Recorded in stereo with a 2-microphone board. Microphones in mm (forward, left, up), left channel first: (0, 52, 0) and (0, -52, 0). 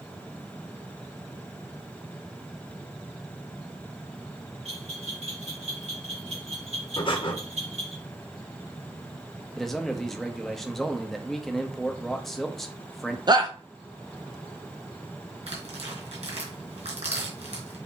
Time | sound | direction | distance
4.7 | a bell | 80° right | 3.5 m
7.0 | breathing | 50° left (ahead or behind) | 0.8 m
9.6 | a man speaking | centre (ahead or behind) | 0.8 m
13.3 | a shout | 40° right (ahead or behind) | 0.8 m
15.5 | tearing paper | 75° right (ahead or behind) | 2.5 m